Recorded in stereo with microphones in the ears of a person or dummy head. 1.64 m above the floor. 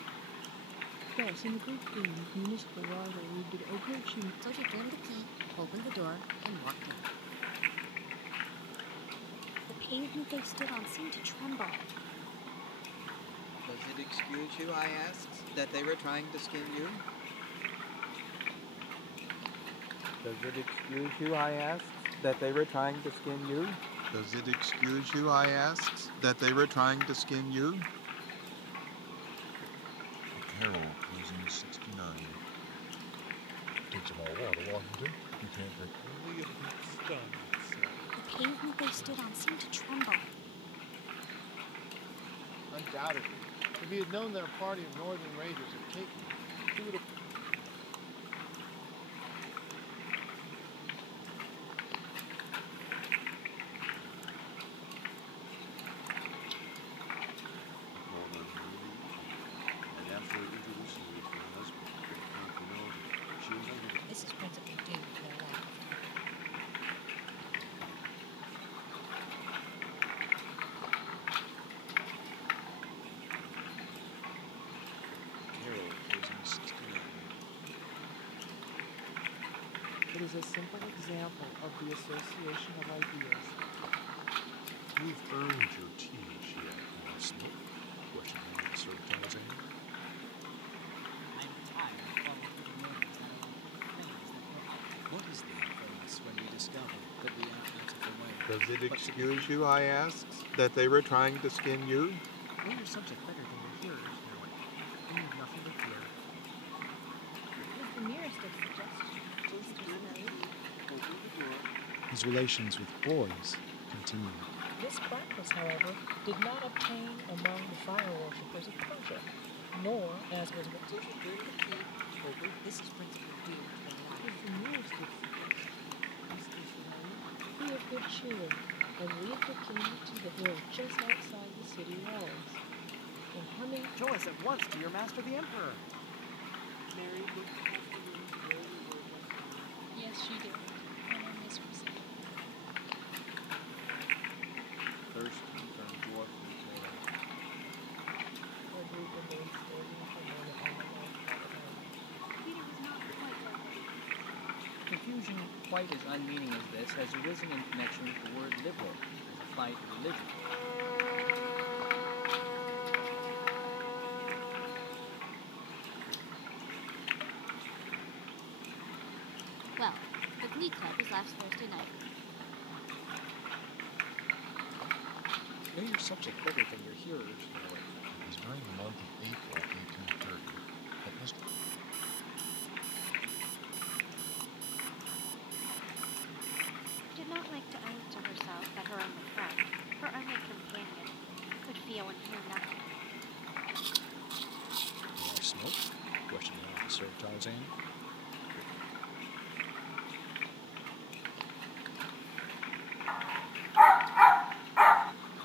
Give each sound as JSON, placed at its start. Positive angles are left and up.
{"t": 1.2, "sound": "a woman speaking", "side_deg": -25}
{"t": 4.4, "sound": "a woman speaking", "side_deg": -75}
{"t": 9.7, "sound": "a woman speaking", "side_deg": 10}
{"t": 13.7, "sound": "a man speaking", "side_deg": 50}
{"t": 20.2, "sound": "a man speaking", "side_deg": 10}
{"t": 24.1, "sound": "a man speaking", "side_deg": -80}
{"t": 30.4, "sound": "a man speaking", "side_deg": -55}
{"t": 33.9, "sound": "a man speaking", "side_deg": 25}
{"t": 36.0, "sound": "a man speaking", "side_deg": -45}
{"t": 38.2, "sound": "a woman speaking", "side_deg": 70}
{"t": 42.7, "sound": "a man speaking", "side_deg": -5}
{"t": 56.5, "sound": "a man speaking", "side_deg": -10}
{"t": 57.9, "sound": "a man speaking", "side_deg": 85}
{"t": 64.1, "sound": "a woman speaking", "side_deg": -40}
{"t": 75.4, "sound": "a man speaking", "side_deg": -45}
{"t": 80.1, "sound": "a woman speaking", "side_deg": 45}
{"t": 85.0, "sound": "a man speaking", "side_deg": 50}
{"t": 86.9, "sound": "a man speaking", "side_deg": -85}
{"t": 91.3, "sound": "a man speaking", "side_deg": -55}
{"t": 95.1, "sound": "a man speaking", "side_deg": -65}
{"t": 98.5, "sound": "a man speaking", "side_deg": 45}
{"t": 102.6, "sound": "a man speaking", "side_deg": 80}
{"t": 107.7, "sound": "a woman speaking", "side_deg": -10}
{"t": 109.5, "sound": "a woman speaking", "side_deg": 70}
{"t": 112.1, "sound": "a man speaking", "side_deg": 40}
{"t": 114.8, "sound": "a woman speaking", "side_deg": 25}
{"t": 120.9, "sound": "a woman speaking", "side_deg": 50}
{"t": 122.6, "sound": "a woman speaking", "side_deg": 80}
{"t": 124.1, "sound": "a woman speaking", "side_deg": 65}
{"t": 127.6, "sound": "a woman speaking", "side_deg": -30}
{"t": 134.0, "sound": "a man speaking", "side_deg": 50}
{"t": 136.9, "sound": "a woman speaking", "side_deg": -40}
{"t": 139.9, "sound": "a woman speaking", "side_deg": -30}
{"t": 145.1, "sound": "a man speaking", "side_deg": 60}
{"t": 148.7, "sound": "a woman speaking", "side_deg": -50}
{"t": 152.4, "sound": "a woman speaking", "side_deg": 50}
{"t": 154.8, "sound": "a man speaking", "side_deg": 55}
{"t": 160.3, "sound": "a violin", "side_deg": 20}
{"t": 166.1, "sound": "a man speaking", "side_deg": 10}
{"t": 169.8, "sound": "a woman speaking", "side_deg": -60}
{"t": 175.7, "sound": "a man speaking", "side_deg": 50}
{"t": 178.1, "sound": "a man speaking", "side_deg": -25}
{"t": 181.5, "sound": "an alarm clock", "side_deg": -50}
{"t": 187.1, "sound": "a woman speaking", "side_deg": 0}
{"t": 193.8, "sound": "chewing", "side_deg": -30}
{"t": 195.2, "sound": "a man speaking", "side_deg": 55}
{"t": 203.1, "sound": "a dog barking", "side_deg": 0}